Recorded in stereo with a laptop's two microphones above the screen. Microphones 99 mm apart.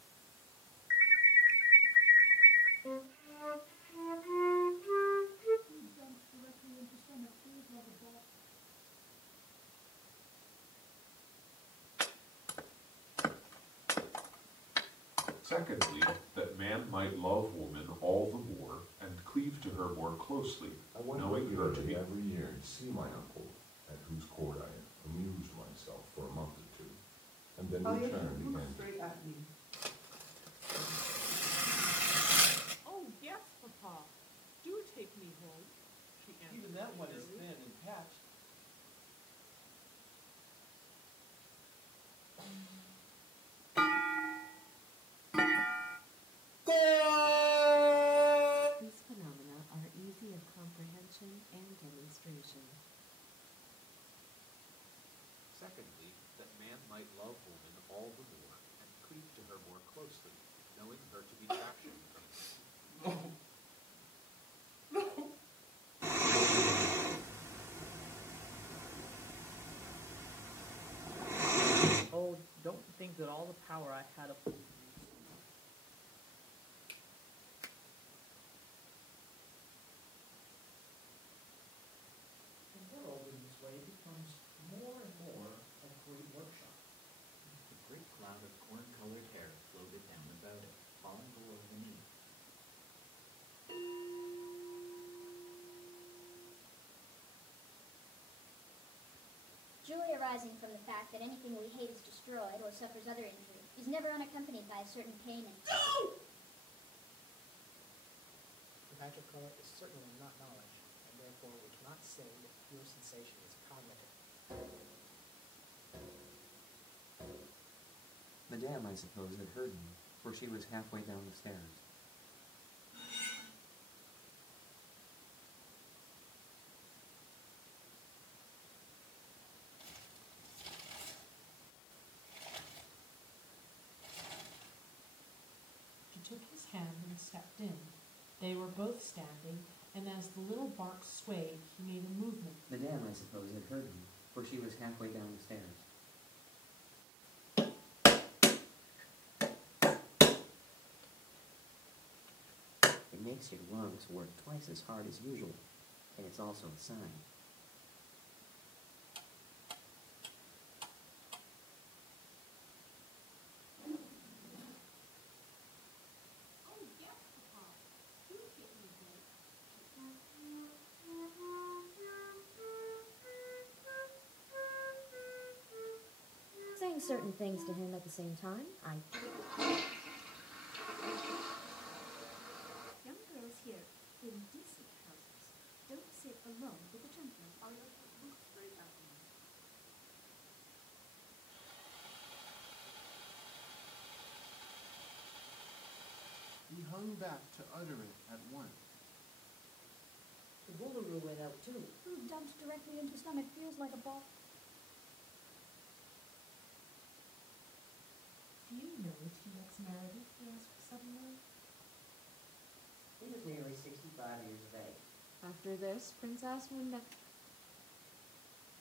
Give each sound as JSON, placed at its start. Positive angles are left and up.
{"t": 0.9, "sound": "an alarm", "side_deg": -25, "distance_m": 1.4}
{"t": 2.9, "sound": "a flute", "side_deg": 5, "distance_m": 0.8}
{"t": 5.7, "sound": "a woman speaking", "side_deg": -55, "distance_m": 5.0}
{"t": 12.0, "sound": "chopping", "side_deg": 30, "distance_m": 0.7}
{"t": 15.4, "sound": "a man speaking", "side_deg": -85, "distance_m": 5.5}
{"t": 20.9, "sound": "a man speaking", "side_deg": -85, "distance_m": 3.0}
{"t": 27.8, "sound": "a woman speaking", "side_deg": -85, "distance_m": 4.0}
{"t": 29.7, "sound": "tearing paper", "side_deg": -20, "distance_m": 0.7}
{"t": 32.9, "sound": "a woman speaking", "side_deg": 15, "distance_m": 0.8}
{"t": 36.5, "sound": "a man speaking", "side_deg": -70, "distance_m": 4.0}
{"t": 42.4, "sound": "a snare drum", "side_deg": -70, "distance_m": 5.5}
{"t": 43.8, "sound": "a clunk", "side_deg": -5, "distance_m": 0.7}
{"t": 46.7, "sound": "a shout", "side_deg": -50, "distance_m": 2.5}
{"t": 48.8, "sound": "a woman speaking", "side_deg": -30, "distance_m": 1.2}
{"t": 55.5, "sound": "a man speaking", "side_deg": -40, "distance_m": 1.1}
{"t": 61.5, "sound": "crying", "side_deg": -35, "distance_m": 2.5}
{"t": 66.0, "sound": "snoring", "side_deg": -30, "distance_m": 1.1}
{"t": 72.1, "sound": "a man speaking", "side_deg": -25, "distance_m": 0.9}
{"t": 74.5, "sound": "a finger snap", "side_deg": -55, "distance_m": 0.9}
{"t": 77.6, "sound": "a finger snap", "side_deg": -35, "distance_m": 0.7}
{"t": 82.7, "sound": "a man speaking", "side_deg": -65, "distance_m": 3.0}
{"t": 87.7, "sound": "a man speaking", "side_deg": -65, "distance_m": 2.5}
{"t": 93.7, "sound": "a bell", "side_deg": -75, "distance_m": 4.5}
{"t": 99.8, "sound": "a woman speaking", "side_deg": -65, "distance_m": 1.5}
{"t": 105.7, "sound": "a shout", "side_deg": -55, "distance_m": 5.0}
{"t": 108.9, "sound": "a man speaking", "side_deg": -55, "distance_m": 1.5}
{"t": 114.5, "sound": "tapping", "side_deg": -60, "distance_m": 3.0}
{"t": 118.5, "sound": "a man speaking", "side_deg": 40, "distance_m": 0.8}
{"t": 122.9, "sound": "cutlery clinking", "side_deg": -70, "distance_m": 2.5}
{"t": 129.8, "sound": "crumpling", "side_deg": -65, "distance_m": 4.5}
{"t": 136.1, "sound": "a woman speaking", "side_deg": -25, "distance_m": 3.5}
{"t": 142.7, "sound": "a man speaking", "side_deg": -45, "distance_m": 1.4}
{"t": 147.6, "sound": "hammering", "side_deg": 30, "distance_m": 0.6}
{"t": 153.1, "sound": "a man speaking", "side_deg": -40, "distance_m": 0.9}
{"t": 159.2, "sound": "cutlery clinking", "side_deg": -60, "distance_m": 0.8}
{"t": 163.8, "sound": "a whoosh", "side_deg": -45, "distance_m": 1.3}
{"t": 166.6, "sound": "a woman speaking", "side_deg": -60, "distance_m": 5.0}
{"t": 170.0, "sound": "a flute", "side_deg": -45, "distance_m": 1.9}
{"t": 176.8, "sound": "a woman speaking", "side_deg": 0, "distance_m": 0.6}
{"t": 179.1, "sound": "a toilet flushing", "side_deg": -15, "distance_m": 1.7}
{"t": 183.0, "sound": "a woman speaking", "side_deg": -5, "distance_m": 1.5}
{"t": 187.6, "sound": "a woman speaking", "side_deg": -60, "distance_m": 2.5}
{"t": 191.5, "sound": "sawing", "side_deg": -90, "distance_m": 5.0}
{"t": 196.7, "sound": "a man speaking", "side_deg": -25, "distance_m": 1.0}
{"t": 200.7, "sound": "a woman speaking", "side_deg": -70, "distance_m": 3.5}
{"t": 202.1, "sound": "a woman speaking", "side_deg": -30, "distance_m": 1.5}
{"t": 208.7, "sound": "a woman speaking", "side_deg": -35, "distance_m": 4.0}
{"t": 213.2, "sound": "a man speaking", "side_deg": -85, "distance_m": 4.0}
{"t": 215.4, "sound": "a woman speaking", "side_deg": -30, "distance_m": 0.8}
{"t": 217.1, "sound": "a finger snap", "side_deg": -30, "distance_m": 3.0}